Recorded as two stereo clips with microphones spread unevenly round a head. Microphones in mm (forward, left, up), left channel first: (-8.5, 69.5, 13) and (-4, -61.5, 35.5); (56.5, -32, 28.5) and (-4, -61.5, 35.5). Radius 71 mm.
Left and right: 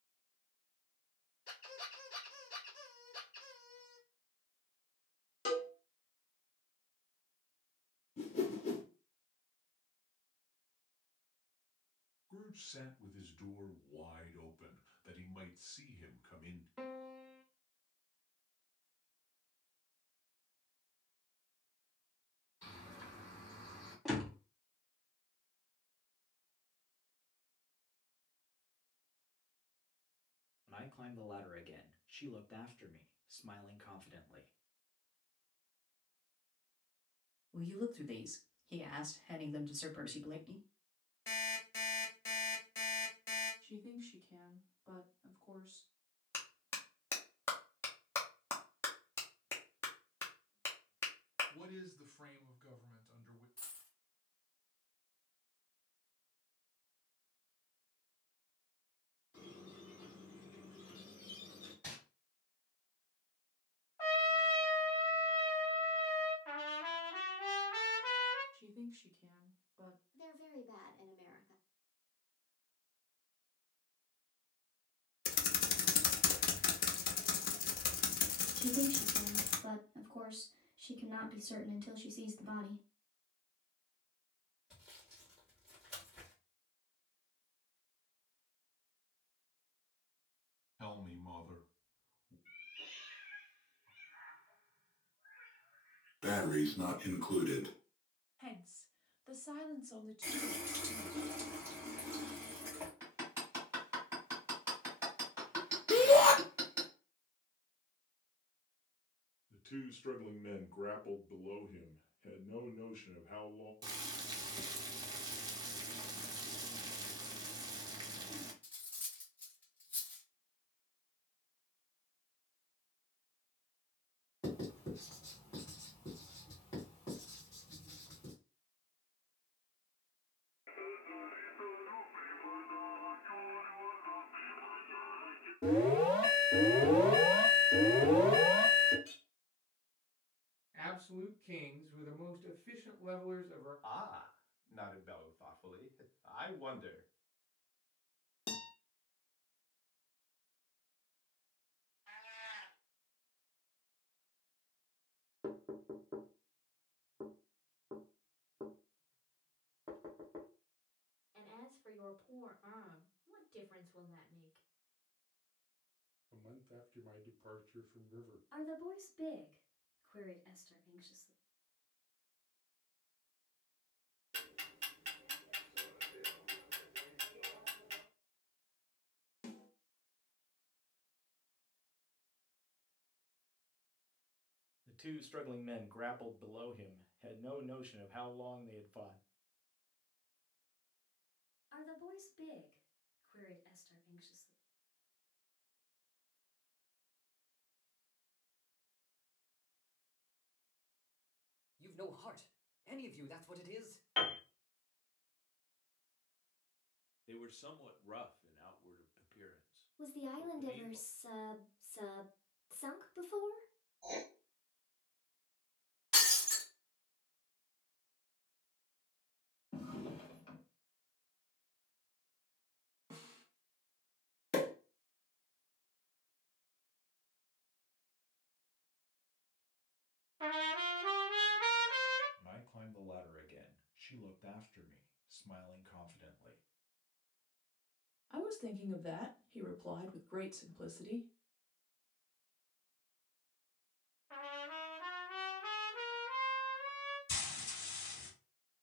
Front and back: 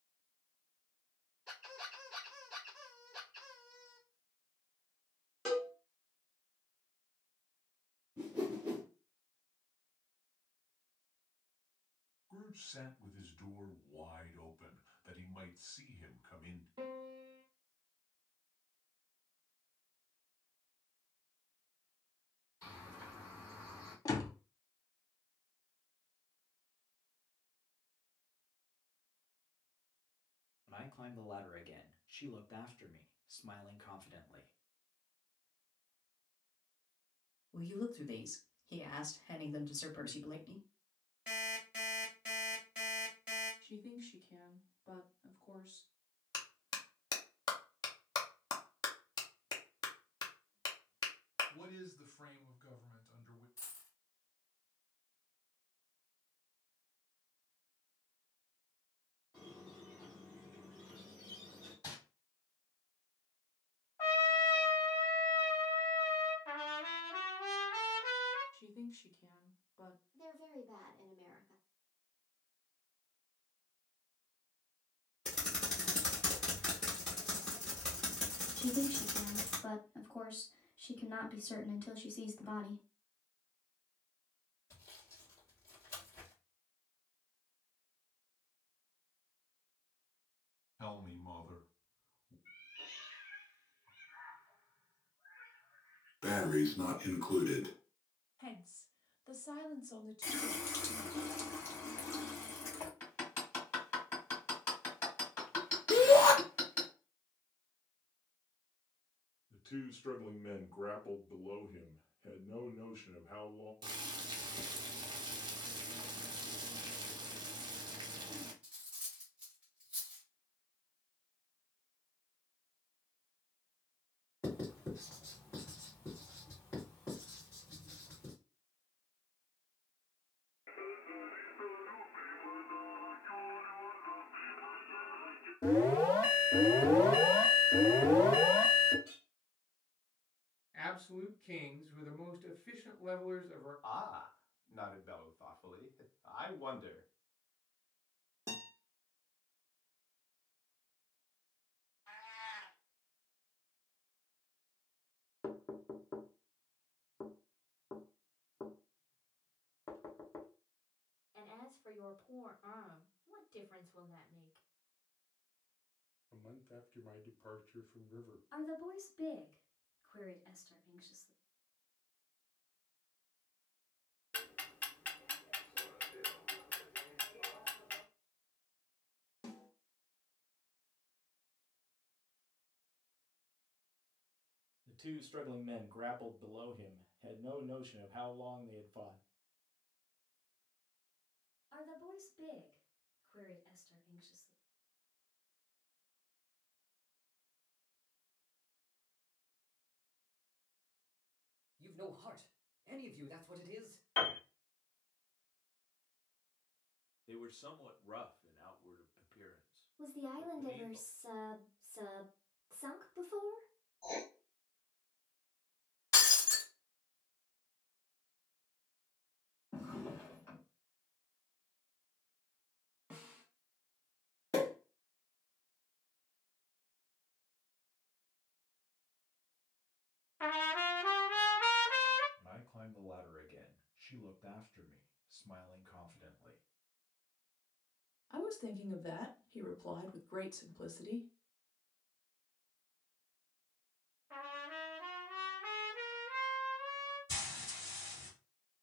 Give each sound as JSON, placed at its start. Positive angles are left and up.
{"t": 1.5, "sound": "a squeak", "azimuth_deg": 110, "distance_m": 1.4}
{"t": 5.5, "sound": "a cowbell", "azimuth_deg": 125, "distance_m": 0.7}
{"t": 8.2, "sound": "a whoosh", "azimuth_deg": 130, "distance_m": 0.8}
{"t": 12.3, "sound": "a man speaking", "azimuth_deg": 20, "distance_m": 1.4}
{"t": 16.8, "sound": "a piano", "azimuth_deg": -175, "distance_m": 0.5}
{"t": 22.6, "sound": "a bird", "azimuth_deg": 15, "distance_m": 1.8}
{"t": 24.1, "sound": "a door slam", "azimuth_deg": -5, "distance_m": 0.5}
{"t": 30.7, "sound": "a man speaking", "azimuth_deg": 5, "distance_m": 0.9}
{"t": 37.5, "sound": "a woman speaking", "azimuth_deg": 0, "distance_m": 0.9}
{"t": 41.3, "sound": "an alarm clock", "azimuth_deg": 165, "distance_m": 1.1}
{"t": 43.6, "sound": "a woman speaking", "azimuth_deg": -15, "distance_m": 1.5}
{"t": 46.3, "sound": "a clap", "azimuth_deg": 15, "distance_m": 0.6}
{"t": 51.5, "sound": "a man speaking", "azimuth_deg": 0, "distance_m": 1.7}
{"t": 53.6, "sound": "a dropped coin", "azimuth_deg": 5, "distance_m": 1.9}
{"t": 59.3, "sound": "a squeak", "azimuth_deg": 110, "distance_m": 1.4}
{"t": 61.8, "sound": "crumpling", "azimuth_deg": 5, "distance_m": 2.0}
{"t": 64.0, "sound": "a trumpet", "azimuth_deg": 20, "distance_m": 0.9}
{"t": 66.5, "sound": "a trumpet", "azimuth_deg": 5, "distance_m": 1.5}
{"t": 68.5, "sound": "a woman speaking", "azimuth_deg": -15, "distance_m": 0.9}
{"t": 70.1, "sound": "a woman speaking", "azimuth_deg": 95, "distance_m": 1.0}
{"t": 75.2, "sound": "typing on a keyboard", "azimuth_deg": 105, "distance_m": 0.5}
{"t": 78.6, "sound": "a woman speaking", "azimuth_deg": -35, "distance_m": 1.5}
{"t": 84.7, "sound": "sawing", "azimuth_deg": -10, "distance_m": 1.5}
{"t": 90.8, "sound": "a man speaking", "azimuth_deg": 0, "distance_m": 1.8}
{"t": 92.5, "sound": "a cat meowing", "azimuth_deg": 20, "distance_m": 1.8}
{"t": 96.2, "sound": "breathing", "azimuth_deg": -5, "distance_m": 2.0}
{"t": 98.4, "sound": "a woman speaking", "azimuth_deg": 10, "distance_m": 1.1}
{"t": 100.2, "sound": "a running tap", "azimuth_deg": -20, "distance_m": 0.9}
{"t": 103.0, "sound": "hammering", "azimuth_deg": -25, "distance_m": 1.8}
{"t": 105.9, "sound": "a shout", "azimuth_deg": 40, "distance_m": 1.0}
{"t": 109.5, "sound": "a man speaking", "azimuth_deg": 55, "distance_m": 0.7}
{"t": 113.8, "sound": "boiling", "azimuth_deg": -150, "distance_m": 0.5}
{"t": 118.6, "sound": "cutlery clinking", "azimuth_deg": 180, "distance_m": 0.6}
{"t": 124.4, "sound": "writing", "azimuth_deg": 30, "distance_m": 1.6}
{"t": 130.7, "sound": "singing", "azimuth_deg": 35, "distance_m": 0.5}
{"t": 135.6, "sound": "an alarm", "azimuth_deg": 5, "distance_m": 1.8}
{"t": 139.1, "sound": "a clink", "azimuth_deg": 135, "distance_m": 1.0}
{"t": 140.7, "sound": "a man speaking", "azimuth_deg": -50, "distance_m": 1.6}
{"t": 143.8, "sound": "a man speaking", "azimuth_deg": 15, "distance_m": 1.4}
{"t": 148.5, "sound": "a guitar", "azimuth_deg": 140, "distance_m": 0.6}
{"t": 152.1, "sound": "a cat meowing", "azimuth_deg": -5, "distance_m": 2.0}
{"t": 155.4, "sound": "knocking", "azimuth_deg": -25, "distance_m": 0.7}
{"t": 161.3, "sound": "a woman speaking", "azimuth_deg": 5, "distance_m": 1.5}
{"t": 166.3, "sound": "a man speaking", "azimuth_deg": -35, "distance_m": 1.5}
{"t": 168.5, "sound": "a woman speaking", "azimuth_deg": 10, "distance_m": 1.6}
{"t": 174.3, "sound": "ticking", "azimuth_deg": -40, "distance_m": 0.8}
{"t": 179.4, "sound": "a snare drum", "azimuth_deg": 65, "distance_m": 0.7}
{"t": 184.9, "sound": "a man speaking", "azimuth_deg": -170, "distance_m": 0.6}
{"t": 191.7, "sound": "a woman speaking", "azimuth_deg": 80, "distance_m": 1.3}
{"t": 201.8, "sound": "a man speaking", "azimuth_deg": 160, "distance_m": 0.8}
{"t": 204.2, "sound": "a piano", "azimuth_deg": -15, "distance_m": 0.9}
{"t": 207.3, "sound": "a man speaking", "azimuth_deg": 45, "distance_m": 0.6}
{"t": 210.0, "sound": "a woman speaking", "azimuth_deg": 140, "distance_m": 0.8}
{"t": 214.0, "sound": "writing", "azimuth_deg": -20, "distance_m": 1.4}
{"t": 216.1, "sound": "breaking glass", "azimuth_deg": -10, "distance_m": 2.0}
{"t": 219.7, "sound": "a drawer", "azimuth_deg": 60, "distance_m": 0.7}
{"t": 223.1, "sound": "a snare drum", "azimuth_deg": -110, "distance_m": 0.9}
{"t": 224.5, "sound": "a pop", "azimuth_deg": 90, "distance_m": 0.9}
{"t": 230.4, "sound": "a trumpet", "azimuth_deg": -40, "distance_m": 0.5}
{"t": 232.4, "sound": "a man speaking", "azimuth_deg": 90, "distance_m": 1.3}
{"t": 238.3, "sound": "a woman speaking", "azimuth_deg": 0, "distance_m": 1.0}
{"t": 244.3, "sound": "a trumpet", "azimuth_deg": -170, "distance_m": 0.8}
{"t": 247.3, "sound": "frying", "azimuth_deg": 100, "distance_m": 1.3}